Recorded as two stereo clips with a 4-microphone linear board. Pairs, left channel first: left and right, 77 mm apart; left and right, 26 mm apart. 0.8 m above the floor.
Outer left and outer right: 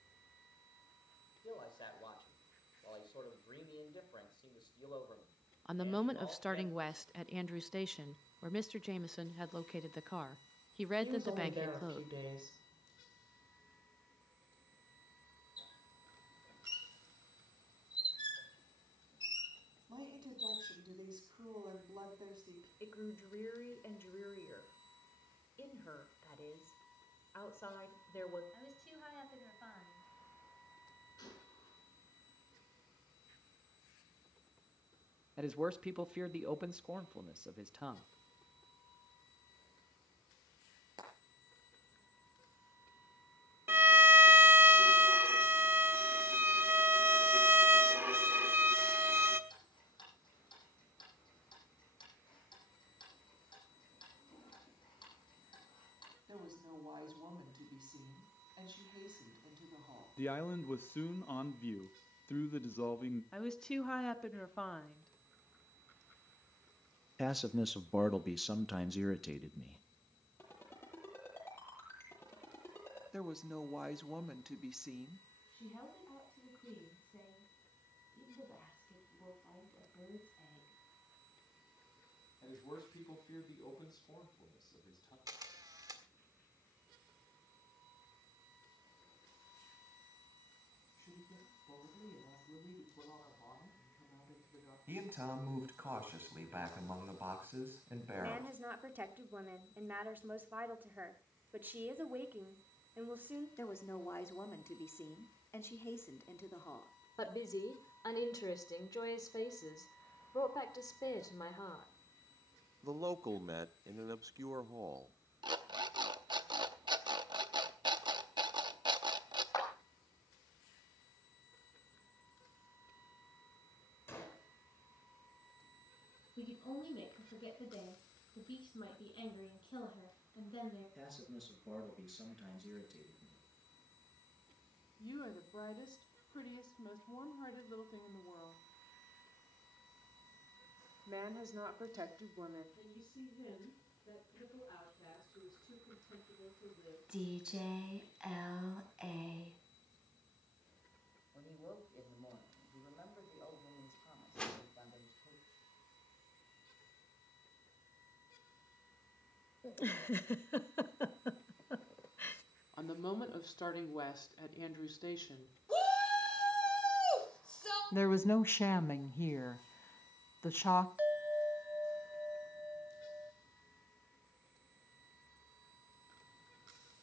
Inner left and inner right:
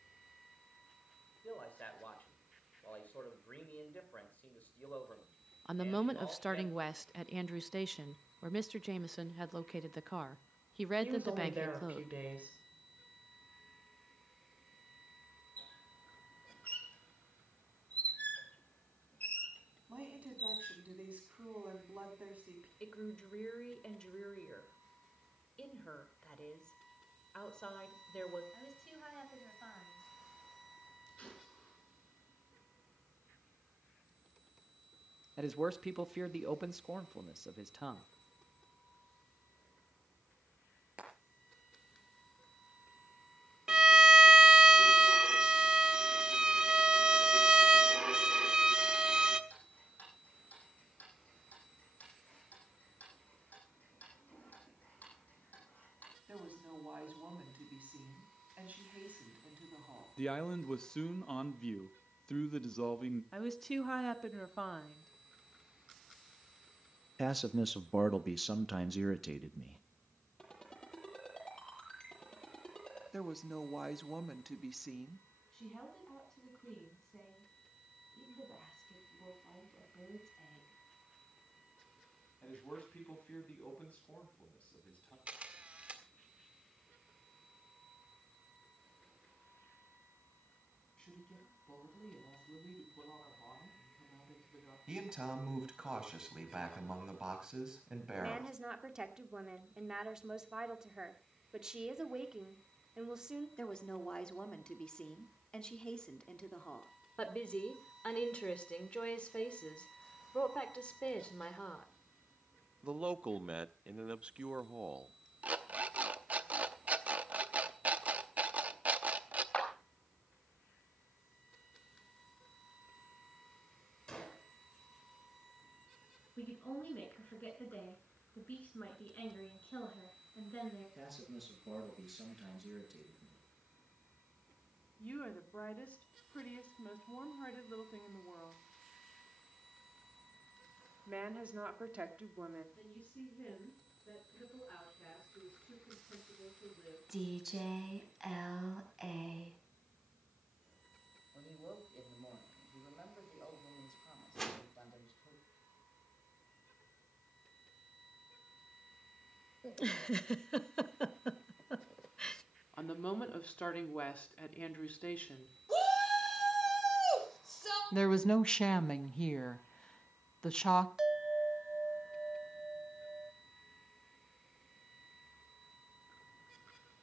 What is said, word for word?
Still I sat watching, while a sort of dreamy indifference seemed to steal over me. On the moment of starting west at Andrews Station, where Mister Jameson had located the car, he read he that the bank had closed. A few days. My introduction to these cruel and bloodthirsty... It grew dreary and drearier. In her, that is. Outside, there was... I was too high up in her fun. At his worst, people feared the open scornfulness of his tongue. There was no wise woman to be seen, and she hastened into the hall. The island was soon on view through the dissolving... I was too high up and refined. Passiveness of Bartleby sometimes irritated me. There was no wise woman to be seen. She held it out to the queen, saying, "In the basket you will find a bird's egg." At his worst, people feared the open scornfulness of his tongue. Should he get boldly and unwilling to put on a bonnet and come out into the dark? He and Tom moved cautiously back among the boxes and barrels. Man has not protected woman in matters most vital to her, but she is awaking and will soon... There was no wise woman to be seen, and she hastened into the hall. But busy, uninteresting, joyous faces brought back despair to my heart. The local met in an obscure hall. We could only make her forget the day. The beast might be angry and kill her, and then they... Passiveness of Bartleby sometimes irritated me. You are the brightest, prettiest, most warm-hearted little thing in the world. Man has not protected woman. And you see him, that pitiful outcast who is too contemptible to live. D J L A. When he woke in the morning, he remembered the old woman's promise to take Dundan's coat. On the moment of starting west at Andrews Station, there was no shamming here. The shock...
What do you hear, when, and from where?
1.4 s a man speaking: 80° left, 3 m
5.7 s a woman speaking: 5° right (ahead or behind), 0.5 m
11.0 s a woman speaking: 85° right, 2.5 m
15.6 s a squeak: 70° left (ahead or behind), 1.5 m
19.9 s a woman speaking: 65° right (ahead or behind), 6 m
22.8 s a woman speaking: 30° left (ahead or behind), 2.5 m
28.5 s a woman speaking: centre (ahead or behind), 5.5 m
31.2 s a gunshot: 60° left (ahead or behind), 6.5 m
35.4 s a man speaking: 10° right (ahead or behind), 0.7 m
41.0 s frying: 60° right (ahead or behind), 4.5 m
43.7 s a violin: 25° right (ahead or behind), 1.0 m
49.5 s ticking: 85° left, 9.5 m
56.3 s a woman speaking: 70° right (ahead or behind), 6.5 m
60.2 s a man speaking: 25° left (ahead or behind), 0.6 m
63.3 s a woman speaking: 5° left (ahead or behind), 1.0 m
67.2 s a man speaking: 5° right (ahead or behind), 0.6 m
70.4 s a ringtone: 30° left (ahead or behind), 9 m
73.1 s a woman speaking: 5° right (ahead or behind), 1.1 m
75.5 s a woman speaking: 20° left (ahead or behind), 7 m
82.4 s a man speaking: 60° left (ahead or behind), 7 m
85.3 s a camera shutter: 50° right (ahead or behind), 1.9 m
91.0 s a woman speaking: 40° left (ahead or behind), 7.5 m
94.9 s a man speaking: 30° right (ahead or behind), 4.5 m
98.2 s a woman speaking: 25° right (ahead or behind), 2 m
103.6 s a woman speaking: 30° left (ahead or behind), 2 m
107.2 s a woman speaking: 50° left (ahead or behind), 2 m
112.8 s a man speaking: 45° right (ahead or behind), 0.6 m
115.4 s an alarm clock: 70° right (ahead or behind), 0.8 m
119.5 s a clap: 55° left (ahead or behind), 4.5 m
124.1 s a gunshot: 30° left (ahead or behind), 4 m
126.4 s a woman speaking: 80° left, 9 m
130.9 s a man speaking: centre (ahead or behind), 10 m
135.0 s a woman speaking: 70° left (ahead or behind), 2 m
141.1 s a woman speaking: 50° right (ahead or behind), 2.0 m
142.8 s a woman speaking: 65° left (ahead or behind), 9.5 m
147.1 s a woman speaking: 10° right (ahead or behind), 5 m
151.3 s a man speaking: 30° left (ahead or behind), 5.5 m
154.3 s a whoosh: 10° left (ahead or behind), 2.5 m
159.6 s a giggle: 30° left (ahead or behind), 0.5 m
162.7 s a woman speaking: 60° left (ahead or behind), 1.8 m
165.7 s a shout: 15° left (ahead or behind), 4.5 m
167.9 s a woman speaking: 30° left (ahead or behind), 0.8 m
171.0 s a bell: 20° right (ahead or behind), 0.6 m